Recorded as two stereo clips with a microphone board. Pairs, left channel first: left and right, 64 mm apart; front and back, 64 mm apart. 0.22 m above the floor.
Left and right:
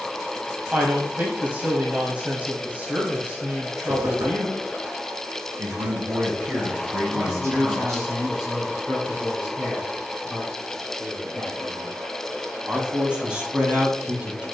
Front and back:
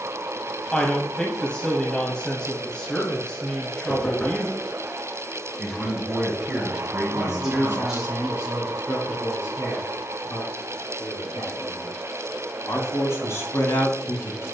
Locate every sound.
0.7 s a woman speaking: 60° right, 1.0 m
3.9 s knocking: 70° right, 1.5 m
5.6 s a man speaking: 100° right, 2 m
7.1 s a man speaking: 15° right, 2.5 m
12.7 s a man speaking: 20° right, 1.7 m